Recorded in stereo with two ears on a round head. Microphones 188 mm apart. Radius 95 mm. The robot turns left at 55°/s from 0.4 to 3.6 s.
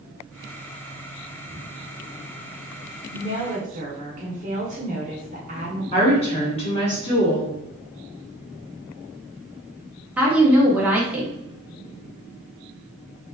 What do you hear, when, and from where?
3.1 s a woman speaking: 15° right (ahead or behind), 1.9 m; by 5.8 s 35° right (ahead or behind), 1.9 m
5.9 s a woman speaking: 30° left (ahead or behind), 1.8 m
10.2 s a woman speaking: 5° right (ahead or behind), 1.0 m